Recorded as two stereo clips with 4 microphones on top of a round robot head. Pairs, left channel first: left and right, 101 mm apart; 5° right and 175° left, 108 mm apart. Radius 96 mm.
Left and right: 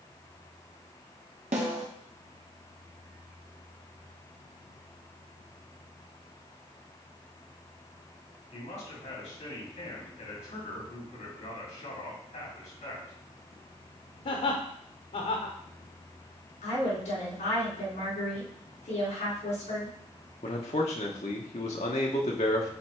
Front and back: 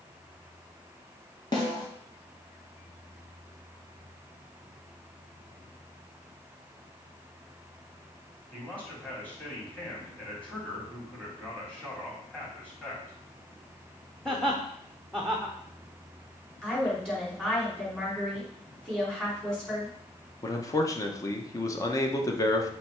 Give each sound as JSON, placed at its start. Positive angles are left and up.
{"t": 1.5, "sound": "a snare drum", "azimuth_deg": -65, "distance_m": 1.5}
{"t": 8.5, "sound": "a man speaking", "azimuth_deg": 70, "distance_m": 4.5}
{"t": 14.2, "sound": "laughter", "azimuth_deg": 80, "distance_m": 1.0}
{"t": 16.6, "sound": "a woman speaking", "azimuth_deg": 75, "distance_m": 4.0}
{"t": 20.4, "sound": "a man speaking", "azimuth_deg": 50, "distance_m": 0.9}